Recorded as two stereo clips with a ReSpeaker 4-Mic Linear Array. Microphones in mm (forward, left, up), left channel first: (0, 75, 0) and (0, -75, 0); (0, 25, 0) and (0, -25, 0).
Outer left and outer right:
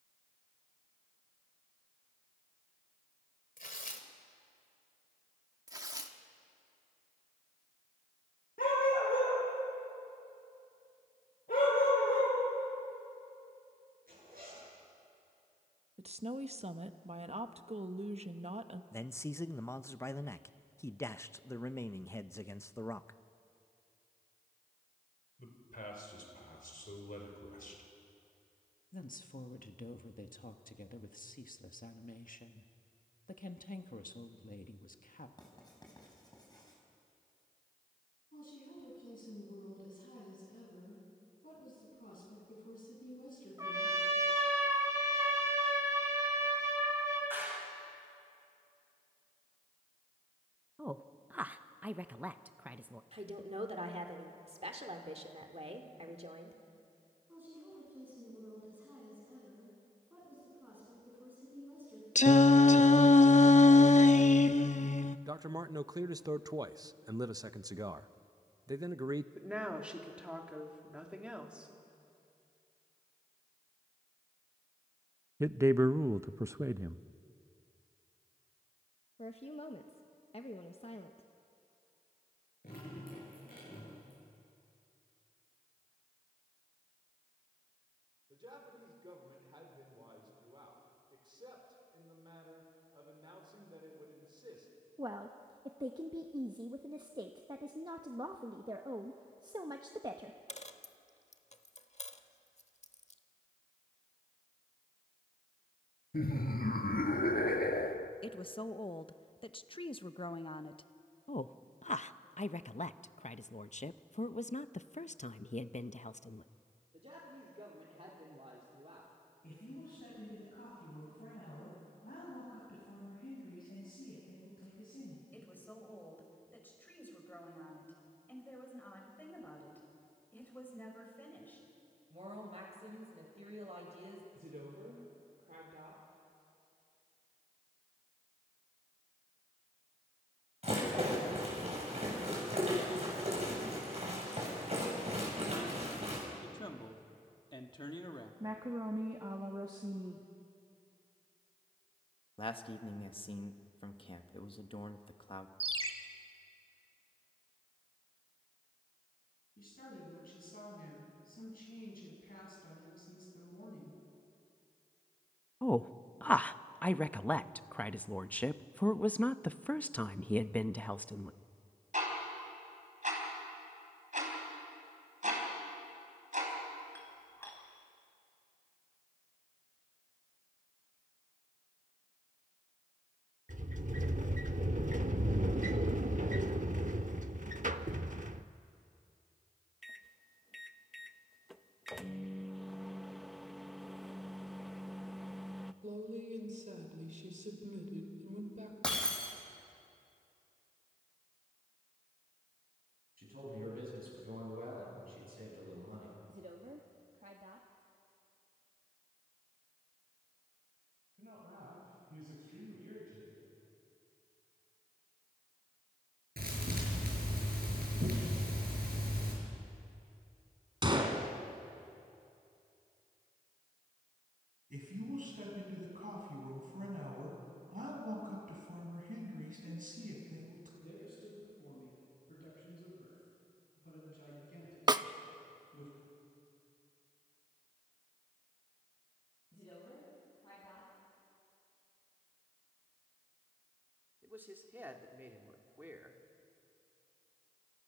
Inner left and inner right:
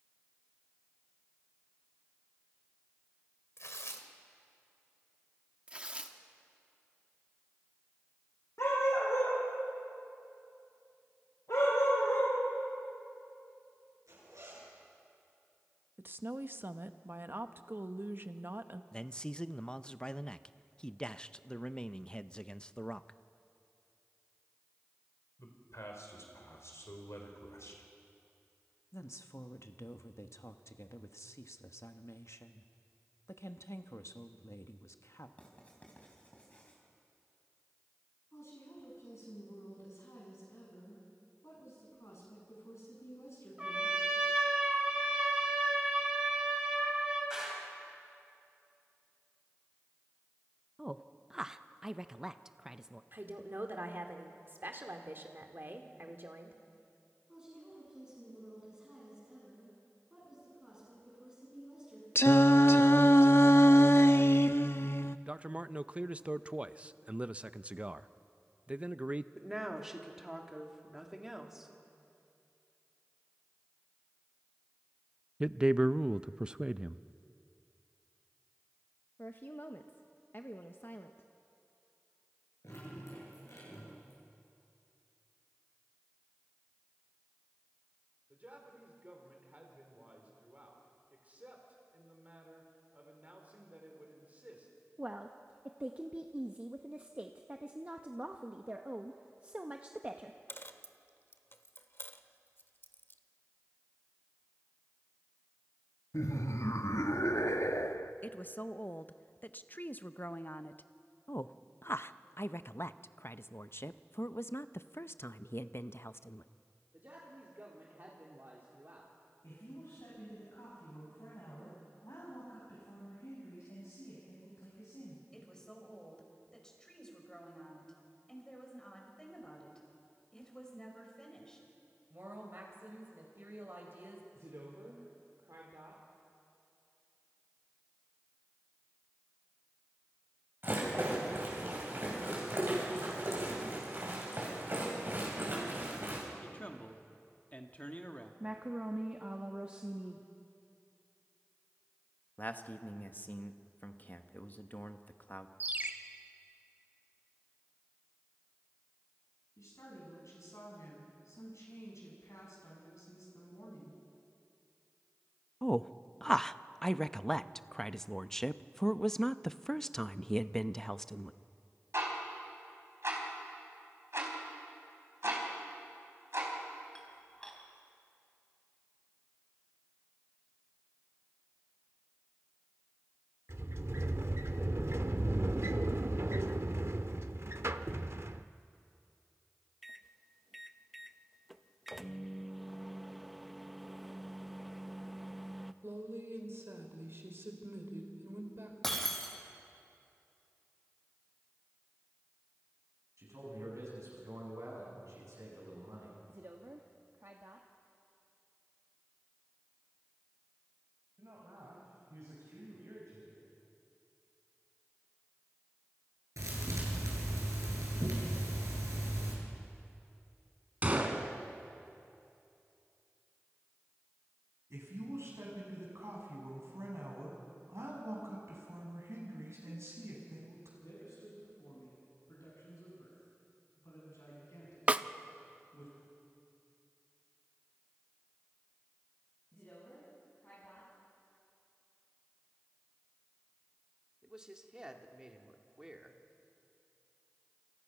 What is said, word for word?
It's Snowy Summit by an optical illusion not a- Then seizing the monster by the neck, he dashed the remaining heads against the rock. The past is past, so let it rest. Thenceforward to Dover they talked together with ceaseless animation. The cantankerous old lady was capped. While she held her place in the world as high as ever, what was the prospect before Sydney Westerfield? Oh, ah, I recollect, cried his lord. I don't know that I have any special ambition that way, I rejoined. While she held her place in the world as high as ever, what was the prospect before Sydney Westerfield? Time! Doctor Martineau cleared his throat twice and lit a second cigar. They then agreed. But now she could talk of nothing else. Hit de Berulle to persuade him. For a few moments, everyone was silent. The Japanese government had been wise throughout, except in the matter of announcing that it would insist. Well, if they can be easy with an estate that is not lawfully their own, so much the better. It was so old that trees were growing on it. Oh, ah, I recollect, cried his lordship, for it was not the first time he had been to Helstonleigh. The Japanese government had been wise throughout. If you will step into the coffee room for an hour, I'll walk up to Farmer Henry's and see if they will take us in. It was so old that trees were growing on it, and there was an odd thing about it. It was never finished. Moral maxims and ethereal ideas. Is it over? Cried Doc. Trembled and turning around. Macaroni a la Rossini. Last evening, as seen from camp, it was adorned with a cloud. She started when she saw him. Some change had passed on him since the morning. Oh, ah, I recollect, cried his lordship, for it was not the first time he had been to Helstonleigh. Slowly and sadly she submitted and went back. She told me her business was going well and she'd saved a little money. Is it over? Cried Doc. Do not laugh. He is extremely irritated. If you will step into the coffee room for an hour, I'll walk up to Farmer Henry's and see if they will... T- There stood before me productions of birth, but of a gigantic... with... Is it over? Cried Doc. It was his head that made him look queer.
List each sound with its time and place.
3.6 s tearing paper: 65° left (ahead or behind), 2 m
5.7 s tearing paper: 25° right (ahead or behind), 1.4 m
8.6 s a dog barking: 70° left (ahead or behind), 9.5 m
14.1 s a zipper: 80° right, 9.5 m
16.0 s a woman speaking: 45° right (ahead or behind), 0.9 m
18.9 s a man speaking: 20° left (ahead or behind), 0.6 m
25.4 s a man speaking: 70° left (ahead or behind), 4 m
28.9 s a woman speaking: 65° left (ahead or behind), 1.3 m
35.4 s writing: 25° left (ahead or behind), 4.5 m
38.3 s a woman speaking: 70° left (ahead or behind), 8 m
43.6 s a trumpet: 20° right (ahead or behind), 4.5 m
47.3 s a clap: 15° right (ahead or behind), 5.5 m
50.8 s a woman speaking: 10° right (ahead or behind), 0.7 m
53.1 s a woman speaking: 45° right (ahead or behind), 2 m
57.3 s a woman speaking: 15° right (ahead or behind), 9.5 m
62.1 s singing: 55° left (ahead or behind), 0.6 m
65.3 s a man speaking: 25° right (ahead or behind), 0.6 m
69.3 s a woman speaking: 5° right (ahead or behind), 2 m
75.4 s a man speaking: 20° right (ahead or behind), 0.5 m
79.2 s a woman speaking: 45° left (ahead or behind), 0.9 m
82.6 s dripping: 75° left (ahead or behind), 9.5 m
88.3 s a man speaking: 30° right (ahead or behind), 3.5 m
95.0 s a woman speaking: 25° right (ahead or behind), 1.0 m
100.5 s a dropped coin: 50° left (ahead or behind), 1.0 m
106.1 s laughter: 80° left, 1.2 m
108.2 s a woman speaking: 35° left (ahead or behind), 0.7 m
111.3 s a woman speaking: 50° left (ahead or behind), 0.6 m
116.9 s a man speaking: 45° right (ahead or behind), 2.5 m
119.4 s a man speaking: 75° left (ahead or behind), 6.5 m
125.3 s a woman speaking: 10° left (ahead or behind), 5.5 m
132.1 s a woman speaking: 45° right (ahead or behind), 5.5 m
134.3 s a woman speaking: 70° right (ahead or behind), 3 m
140.6 s a rattle: 45° right (ahead or behind), 6 m
146.4 s a man speaking: 30° left (ahead or behind), 1.8 m
148.4 s a woman speaking: 25° right (ahead or behind), 1.3 m
152.4 s a man speaking: 35° left (ahead or behind), 1.1 m
155.6 s a ringtone: 35° right (ahead or behind), 1.3 m
159.6 s a woman speaking: 80° left, 7 m
165.6 s a woman speaking: 10° left (ahead or behind), 0.6 m
171.9 s ticking: 60° right (ahead or behind), 4.5 m
176.9 s dishes clattering: 15° left (ahead or behind), 4 m
183.5 s a sliding door: 60° right (ahead or behind), 0.8 m
189.8 s a microwave: centre (ahead or behind), 0.7 m
195.8 s a woman speaking: 55° right (ahead or behind), 4 m
198.8 s breaking glass: 5° left (ahead or behind), 4.5 m
203.2 s a man speaking: 75° right (ahead or behind), 9 m
206.3 s a woman speaking: 60° right (ahead or behind), 1.5 m
211.2 s a woman speaking: 75° right (ahead or behind), 4.5 m
216.4 s a thud: 85° right, 6.5 m
220.8 s a gunshot: 35° right (ahead or behind), 2.5 m
224.7 s a man speaking: 60° right (ahead or behind), 7 m
230.8 s a man speaking: 85° left, 8.5 m
234.9 s a snare drum: 30° right (ahead or behind), 0.6 m
239.5 s a woman speaking: 35° left (ahead or behind), 8.5 m
244.2 s a man speaking: 15° right (ahead or behind), 2 m